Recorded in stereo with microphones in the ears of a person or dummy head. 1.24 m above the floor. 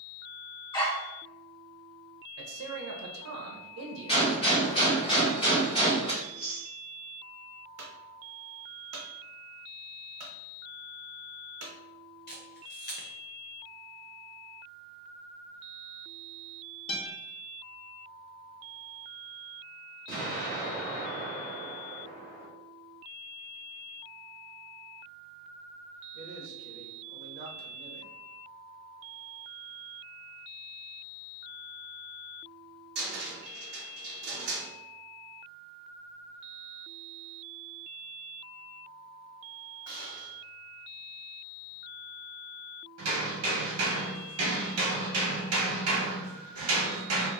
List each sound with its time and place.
0.7 s a dog barking: 30° left (ahead or behind), 1.4 m
2.4 s a man speaking: 75° right (ahead or behind), 0.8 m
4.1 s a gunshot: 25° left (ahead or behind), 1.0 m
6.2 s chewing: 5° right (ahead or behind), 0.8 m
7.8 s a clunk: 70° right (ahead or behind), 1.2 m
12.3 s a camera shutter: 45° left (ahead or behind), 0.5 m
16.9 s a guitar: 30° left (ahead or behind), 0.9 m
20.1 s an explosion: 45° right (ahead or behind), 1.3 m
26.1 s a man speaking: 70° right (ahead or behind), 0.9 m
33.0 s a cupboard door: 50° right (ahead or behind), 0.7 m
39.9 s a gunshot: 70° left (ahead or behind), 1.9 m
43.0 s hammering: 75° right (ahead or behind), 1.1 m